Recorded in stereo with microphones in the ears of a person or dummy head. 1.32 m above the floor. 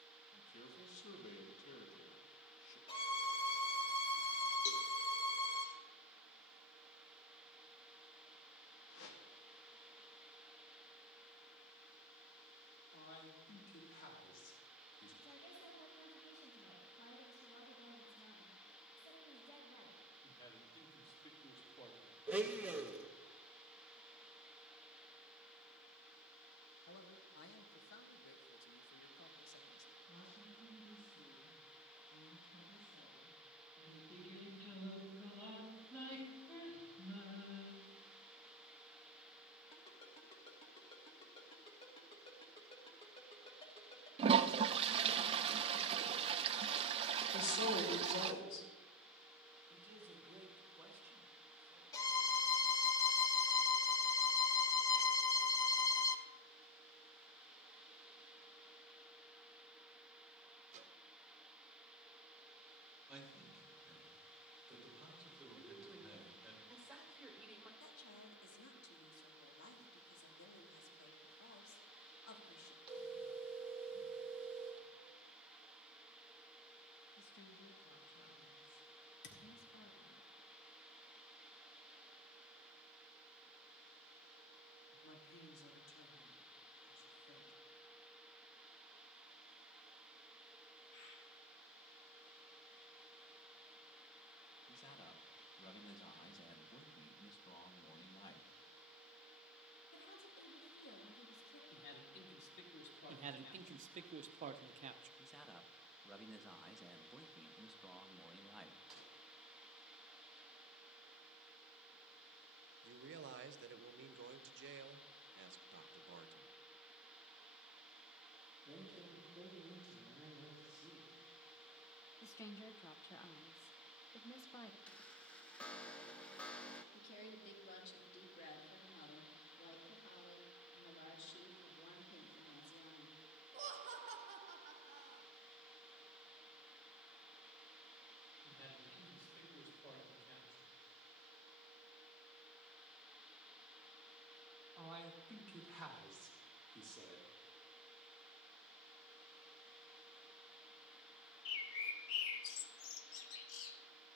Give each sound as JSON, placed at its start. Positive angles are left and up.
{"t": 0.3, "sound": "a man speaking", "side_deg": 45, "distance_m": 1.6}
{"t": 2.9, "sound": "a violin", "side_deg": 30, "distance_m": 1.3}
{"t": 4.7, "sound": "a cowbell", "side_deg": 45, "distance_m": 1.3}
{"t": 8.9, "sound": "a whoosh", "side_deg": 75, "distance_m": 1.4}
{"t": 12.9, "sound": "a man speaking", "side_deg": 70, "distance_m": 2.5}
{"t": 15.2, "sound": "a woman speaking", "side_deg": 35, "distance_m": 1.9}
{"t": 20.2, "sound": "a man speaking", "side_deg": 30, "distance_m": 2.5}
{"t": 22.3, "sound": "a blender", "side_deg": -5, "distance_m": 0.7}
{"t": 26.9, "sound": "a man speaking", "side_deg": 70, "distance_m": 1.1}
{"t": 30.1, "sound": "a woman speaking", "side_deg": 70, "distance_m": 6.0}
{"t": 33.8, "sound": "singing", "side_deg": 10, "distance_m": 6.5}
{"t": 39.7, "sound": "a ringtone", "side_deg": 30, "distance_m": 1.8}
{"t": 44.2, "sound": "a toilet flushing", "side_deg": -30, "distance_m": 0.6}
{"t": 47.3, "sound": "a woman speaking", "side_deg": 80, "distance_m": 3.5}
{"t": 49.7, "sound": "a man speaking", "side_deg": -15, "distance_m": 2.5}
{"t": 51.9, "sound": "a violin", "side_deg": 20, "distance_m": 0.8}
{"t": 60.7, "sound": "a microwave", "side_deg": -40, "distance_m": 0.8}
{"t": 63.1, "sound": "a man speaking", "side_deg": -5, "distance_m": 4.0}
{"t": 65.5, "sound": "a woman speaking", "side_deg": -5, "distance_m": 1.9}
{"t": 67.8, "sound": "a woman speaking", "side_deg": 80, "distance_m": 2.0}
{"t": 72.9, "sound": "a phone ringing", "side_deg": -25, "distance_m": 2.5}
{"t": 77.2, "sound": "a woman speaking", "side_deg": 60, "distance_m": 1.5}
{"t": 79.2, "sound": "a thud", "side_deg": 60, "distance_m": 1.3}
{"t": 84.9, "sound": "a woman speaking", "side_deg": 85, "distance_m": 3.0}
{"t": 90.9, "sound": "a bird", "side_deg": 70, "distance_m": 3.0}
{"t": 94.7, "sound": "a man speaking", "side_deg": 25, "distance_m": 1.3}
{"t": 99.9, "sound": "a woman speaking", "side_deg": 55, "distance_m": 2.0}
{"t": 101.7, "sound": "a man speaking", "side_deg": 65, "distance_m": 3.0}
{"t": 103.1, "sound": "a man speaking", "side_deg": -40, "distance_m": 0.7}
{"t": 105.2, "sound": "a man speaking", "side_deg": 0, "distance_m": 0.7}
{"t": 108.9, "sound": "a microwave", "side_deg": 0, "distance_m": 6.5}
{"t": 112.8, "sound": "a man speaking", "side_deg": -60, "distance_m": 0.8}
{"t": 118.7, "sound": "a man speaking", "side_deg": -5, "distance_m": 2.5}
{"t": 122.2, "sound": "a woman speaking", "side_deg": 20, "distance_m": 0.7}
{"t": 124.9, "sound": "a chime", "side_deg": 5, "distance_m": 0.5}
{"t": 126.9, "sound": "a woman speaking", "side_deg": 45, "distance_m": 2.5}
{"t": 133.5, "sound": "laughter", "side_deg": -40, "distance_m": 0.8}
{"t": 138.4, "sound": "a man speaking", "side_deg": 15, "distance_m": 5.0}
{"t": 144.8, "sound": "a man speaking", "side_deg": 5, "distance_m": 1.6}
{"t": 151.4, "sound": "a bird", "side_deg": 70, "distance_m": 1.0}